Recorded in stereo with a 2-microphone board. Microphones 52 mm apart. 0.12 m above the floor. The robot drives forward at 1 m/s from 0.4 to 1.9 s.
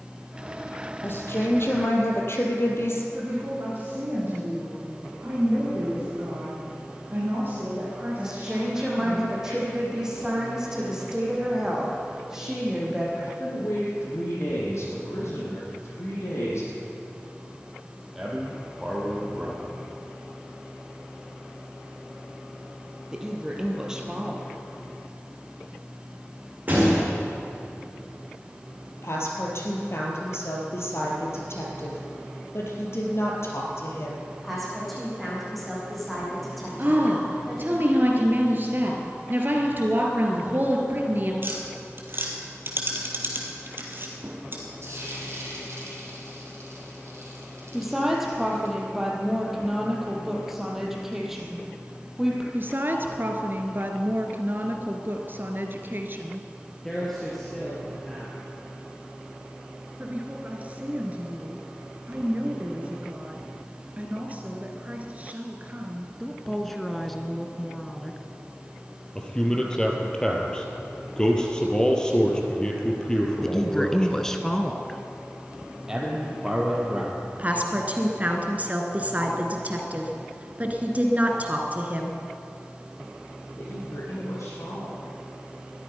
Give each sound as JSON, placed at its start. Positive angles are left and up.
{"t": 1.0, "sound": "a woman speaking", "side_deg": 45, "distance_m": 3.0}
{"t": 3.1, "sound": "a woman speaking", "side_deg": -40, "distance_m": 5.5}
{"t": 8.2, "sound": "a woman speaking", "side_deg": -10, "distance_m": 5.0}
{"t": 13.2, "sound": "a man speaking", "side_deg": 65, "distance_m": 6.0}
{"t": 18.1, "sound": "a man speaking", "side_deg": -5, "distance_m": 4.0}
{"t": 23.1, "sound": "a woman speaking", "side_deg": -10, "distance_m": 2.5}
{"t": 26.7, "sound": "a door slam", "side_deg": -35, "distance_m": 6.0}
{"t": 29.0, "sound": "a woman speaking", "side_deg": 55, "distance_m": 3.5}
{"t": 34.4, "sound": "a woman speaking", "side_deg": 5, "distance_m": 7.0}
{"t": 36.8, "sound": "a woman speaking", "side_deg": -40, "distance_m": 2.5}
{"t": 41.4, "sound": "tapping", "side_deg": -45, "distance_m": 2.5}
{"t": 44.8, "sound": "frying", "side_deg": -60, "distance_m": 4.5}
{"t": 47.7, "sound": "a woman speaking", "side_deg": -5, "distance_m": 3.5}
{"t": 52.5, "sound": "a woman speaking", "side_deg": -45, "distance_m": 1.5}
{"t": 56.8, "sound": "a man speaking", "side_deg": 5, "distance_m": 3.0}
{"t": 60.0, "sound": "a woman speaking", "side_deg": -30, "distance_m": 2.0}
{"t": 66.2, "sound": "a woman speaking", "side_deg": 5, "distance_m": 1.1}
{"t": 69.2, "sound": "a man speaking", "side_deg": 15, "distance_m": 2.5}
{"t": 73.4, "sound": "a woman speaking", "side_deg": 10, "distance_m": 1.0}
{"t": 75.9, "sound": "a man speaking", "side_deg": -10, "distance_m": 3.0}
{"t": 77.4, "sound": "a woman speaking", "side_deg": -30, "distance_m": 1.8}
{"t": 83.6, "sound": "a woman speaking", "side_deg": 75, "distance_m": 5.5}